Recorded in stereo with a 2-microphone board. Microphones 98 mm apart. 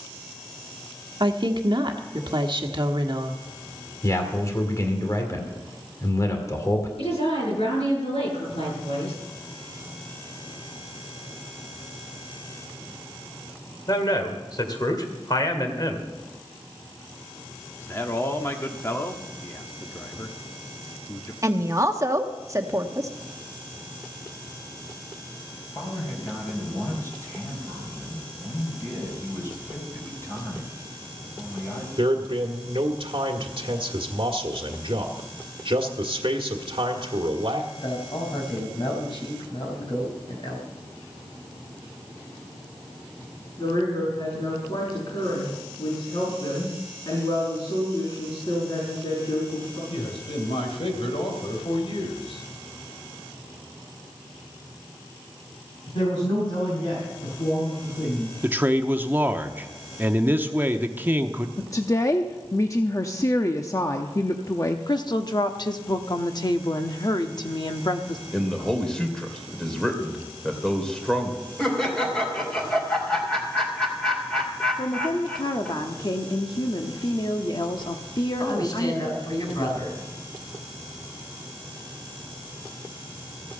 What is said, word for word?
"I think not," replied Chateau Renaud. The apples were beginning to ripen, and lit up the whole... "It is I, the brownie of the lake," replied the voice. "No, no," said Scrooge. "I am an imp." "Is that all, my good fellow?" he asked the driver. "And me also," said Porthos. Father had not in once tampered, and when he did, he was quick to be timed. Only I... There had been no time to tense his muscles and jump, just the space of time to relax. Uh, all-hearted, mountain sheep, mountain goat, and elk. The river had now quite a current, which helped them, and while the soldiers were still having their joke of fun. It has been my favorite author for years. There was no telling yet the form of the thing. The trade was large, and in this way the king could... But today, meeting her serious eye, he looked away. Crystal dropped his book on the table and hurried to me and breakfast. In the Holy Sutras, it is written that those strong... From within the caravan came inhuman female yells of fear oh, and stand up for your brother.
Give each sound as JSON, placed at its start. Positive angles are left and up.
{"t": 1.2, "sound": "a woman speaking", "side_deg": -50, "distance_m": 1.3}
{"t": 4.0, "sound": "a man speaking", "side_deg": 35, "distance_m": 2.0}
{"t": 7.0, "sound": "a woman speaking", "side_deg": 85, "distance_m": 8.5}
{"t": 13.9, "sound": "a man speaking", "side_deg": 45, "distance_m": 2.0}
{"t": 17.8, "sound": "a man speaking", "side_deg": 25, "distance_m": 1.3}
{"t": 21.4, "sound": "a woman speaking", "side_deg": -30, "distance_m": 1.0}
{"t": 25.8, "sound": "a man speaking", "side_deg": 25, "distance_m": 4.5}
{"t": 32.0, "sound": "a man speaking", "side_deg": -55, "distance_m": 1.5}
{"t": 37.8, "sound": "a man speaking", "side_deg": 55, "distance_m": 4.0}
{"t": 43.6, "sound": "a woman speaking", "side_deg": 55, "distance_m": 6.0}
{"t": 49.9, "sound": "a man speaking", "side_deg": 70, "distance_m": 3.0}
{"t": 55.9, "sound": "a man speaking", "side_deg": 75, "distance_m": 6.0}
{"t": 58.4, "sound": "a man speaking", "side_deg": -20, "distance_m": 0.9}
{"t": 61.6, "sound": "a woman speaking", "side_deg": 35, "distance_m": 0.7}
{"t": 64.9, "sound": "a woman speaking", "side_deg": 45, "distance_m": 1.0}
{"t": 68.3, "sound": "a man speaking", "side_deg": 5, "distance_m": 2.5}
{"t": 71.6, "sound": "laughter", "side_deg": 15, "distance_m": 3.0}
{"t": 74.8, "sound": "a woman speaking", "side_deg": 50, "distance_m": 1.0}
{"t": 78.4, "sound": "a woman speaking", "side_deg": 45, "distance_m": 5.0}